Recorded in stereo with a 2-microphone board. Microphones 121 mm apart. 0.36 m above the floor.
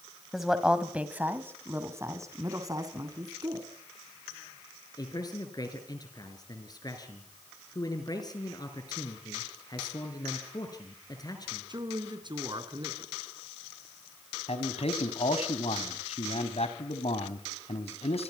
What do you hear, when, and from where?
0.3 s a woman speaking: centre (ahead or behind), 2 m; by 3.7 s 35° right (ahead or behind), 4 m
5.0 s a man speaking: 35° left (ahead or behind), 5 m
11.7 s a man speaking: 40° right (ahead or behind), 4 m
14.5 s a man speaking: 60° left (ahead or behind), 3 m